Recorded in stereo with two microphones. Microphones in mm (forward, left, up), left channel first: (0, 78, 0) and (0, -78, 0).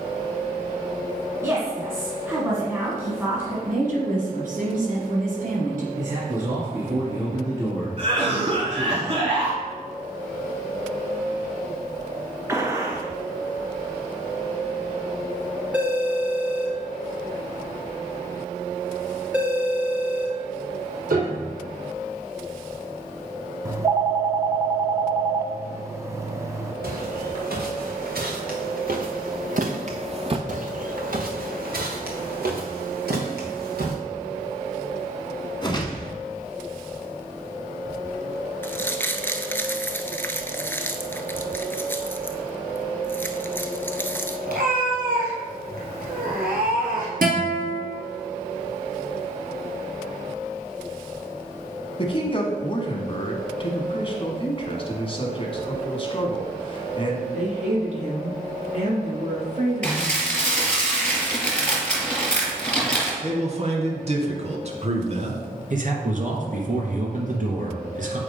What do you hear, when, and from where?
1.4 s a woman speaking: 15° right (ahead or behind), 2 m
3.6 s a woman speaking: 60° right (ahead or behind), 3 m
6.0 s a man speaking: 55° right (ahead or behind), 3.5 m
8.0 s a cough: 45° right (ahead or behind), 1.4 m
12.5 s a gunshot: 20° right (ahead or behind), 1.9 m
15.7 s a phone ringing: 5° right (ahead or behind), 2 m
21.1 s a piano: 75° right (ahead or behind), 3.5 m
23.6 s a phone ringing: 20° right (ahead or behind), 0.6 m
26.8 s footsteps: 85° right, 3 m; by 30.4 s 35° right (ahead or behind), 1.0 m
30.5 s footsteps: 55° right (ahead or behind), 1.3 m; by 33.9 s 80° right, 3.5 m
35.6 s a whoosh: 30° left (ahead or behind), 1.4 m
38.6 s crumpling: 15° left (ahead or behind), 0.7 m
44.5 s a cat meowing: 75° right (ahead or behind), 2.5 m
47.2 s a guitar: 70° right (ahead or behind), 3 m
52.0 s a man speaking: 35° left (ahead or behind), 1.4 m
57.3 s a woman speaking: 50° right (ahead or behind), 2.5 m
59.8 s dishes clattering: 5° left (ahead or behind), 2 m
63.2 s a man speaking: 50° right (ahead or behind), 1.8 m
65.7 s a man speaking: 60° right (ahead or behind), 2 m